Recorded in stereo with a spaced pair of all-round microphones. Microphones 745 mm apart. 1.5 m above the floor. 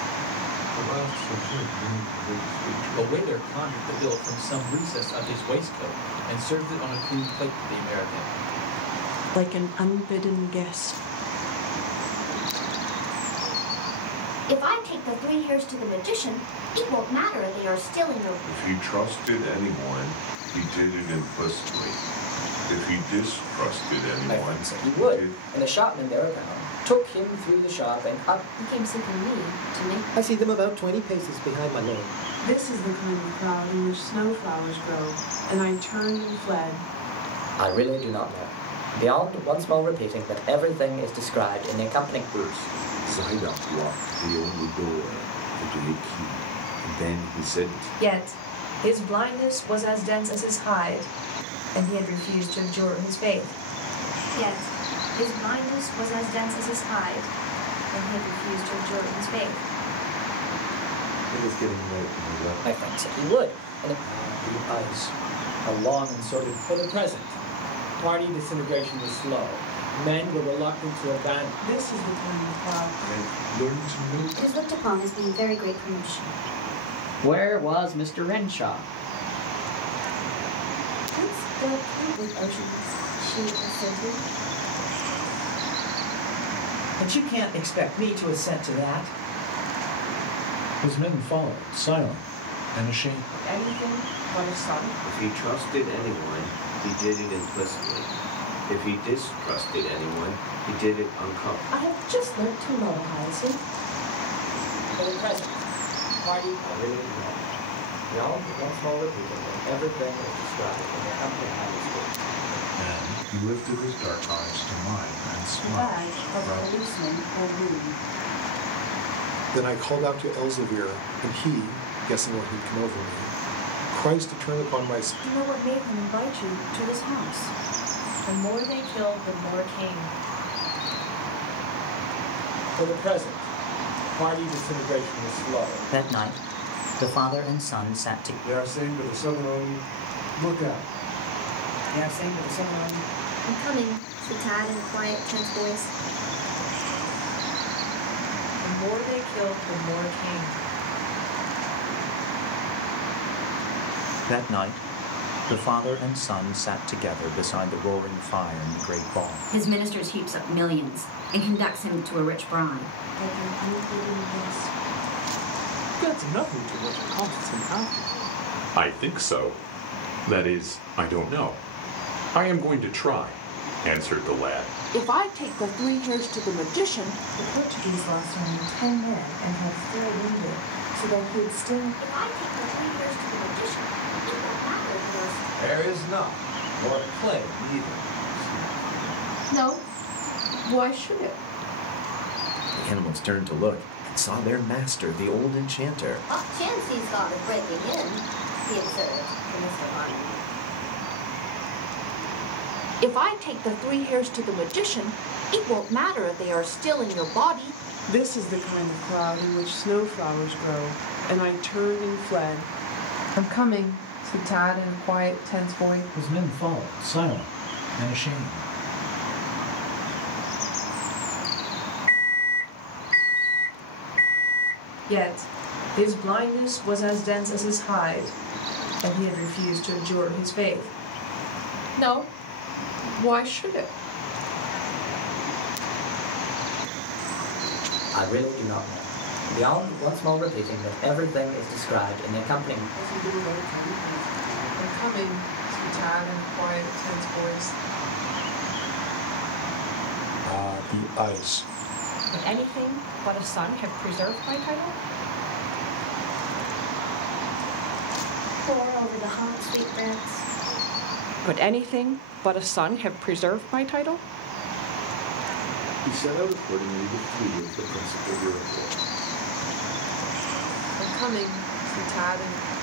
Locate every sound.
0.8 s a man speaking: centre (ahead or behind), 1.7 m
3.0 s a man speaking: 65° left (ahead or behind), 2 m
9.3 s a woman speaking: 65° left (ahead or behind), 0.5 m
14.5 s a woman speaking: 35° left (ahead or behind), 1.5 m
18.5 s a man speaking: 65° left (ahead or behind), 1.7 m
24.3 s a man speaking: 60° left (ahead or behind), 1.1 m
28.6 s a woman speaking: 75° left (ahead or behind), 1.1 m
30.2 s a man speaking: 65° right (ahead or behind), 0.7 m
32.4 s a woman speaking: 25° left (ahead or behind), 2.0 m
37.6 s a man speaking: 50° right (ahead or behind), 0.8 m
42.3 s a man speaking: 15° right (ahead or behind), 0.7 m
48.0 s a woman speaking: 55° left (ahead or behind), 1.1 m
54.4 s a woman speaking: 25° left (ahead or behind), 2.0 m
61.3 s a man speaking: 40° left (ahead or behind), 2 m
62.6 s a man speaking: 75° right (ahead or behind), 0.7 m
64.0 s a man speaking: 5° left (ahead or behind), 0.9 m
66.7 s a man speaking: 10° right (ahead or behind), 0.9 m
71.6 s a woman speaking: 40° left (ahead or behind), 2.5 m
73.0 s a man speaking: 15° left (ahead or behind), 1.3 m
74.4 s a woman speaking: 50° left (ahead or behind), 2 m
77.2 s a man speaking: 35° left (ahead or behind), 0.5 m
81.2 s a woman speaking: 45° left (ahead or behind), 2.5 m
87.0 s a man speaking: 50° left (ahead or behind), 1.0 m
90.8 s a man speaking: 55° left (ahead or behind), 1.2 m
93.3 s a woman speaking: 45° left (ahead or behind), 2.5 m
95.0 s a man speaking: 15° left (ahead or behind), 1.6 m
101.7 s a woman speaking: 65° left (ahead or behind), 1.6 m
105.0 s a man speaking: 55° left (ahead or behind), 2 m
106.6 s a man speaking: 75° left (ahead or behind), 1.0 m
112.8 s a man speaking: 40° left (ahead or behind), 2 m
115.6 s a woman speaking: 40° left (ahead or behind), 0.7 m
119.5 s a man speaking: 70° right (ahead or behind), 0.7 m
125.2 s a woman speaking: 20° left (ahead or behind), 1.1 m
128.3 s a woman speaking: 50° left (ahead or behind), 1.2 m
132.8 s a man speaking: 55° left (ahead or behind), 1.6 m
135.9 s a man speaking: 55° left (ahead or behind), 0.8 m
138.4 s a man speaking: 40° left (ahead or behind), 2.0 m
141.9 s a man speaking: 55° left (ahead or behind), 1.3 m
143.5 s a woman speaking: 20° right (ahead or behind), 0.8 m
148.6 s a woman speaking: 65° left (ahead or behind), 1.0 m
154.3 s a man speaking: 60° left (ahead or behind), 0.5 m
159.5 s a woman speaking: 20° right (ahead or behind), 1.0 m
163.2 s a woman speaking: 50° left (ahead or behind), 2.5 m
165.9 s a woman speaking: 80° right, 0.7 m
168.8 s a man speaking: 50° right (ahead or behind), 0.6 m
174.9 s a woman speaking: 5° left (ahead or behind), 0.6 m
177.4 s a woman speaking: 35° right (ahead or behind), 1.0 m
182.0 s a woman speaking: 75° left (ahead or behind), 1.7 m
185.6 s a man speaking: 45° left (ahead or behind), 1.6 m
189.5 s a woman speaking: 25° left (ahead or behind), 0.9 m
192.8 s a man speaking: 70° left (ahead or behind), 0.7 m
196.3 s a woman speaking: 55° left (ahead or behind), 1.8 m
203.0 s a woman speaking: 65° right (ahead or behind), 0.7 m
208.1 s a woman speaking: 50° left (ahead or behind), 0.7 m
213.4 s a woman speaking: 45° left (ahead or behind), 0.5 m
216.2 s a man speaking: 10° right (ahead or behind), 2.0 m
222.1 s an alarm clock: 55° left (ahead or behind), 1.9 m
225.1 s a woman speaking: 20° left (ahead or behind), 1.3 m
232.0 s a woman speaking: 50° left (ahead or behind), 0.8 m
238.1 s a man speaking: 80° left, 1.0 m
242.9 s a man speaking: 55° left (ahead or behind), 2 m
244.8 s a woman speaking: 60° left (ahead or behind), 2.5 m
250.5 s a man speaking: 45° left (ahead or behind), 0.6 m
252.3 s a woman speaking: 70° right (ahead or behind), 0.8 m
258.7 s a woman speaking: 45° left (ahead or behind), 2 m
261.4 s a woman speaking: 75° right (ahead or behind), 0.5 m
266.1 s a man speaking: 25° right (ahead or behind), 0.6 m
271.0 s a woman speaking: 70° right (ahead or behind), 0.7 m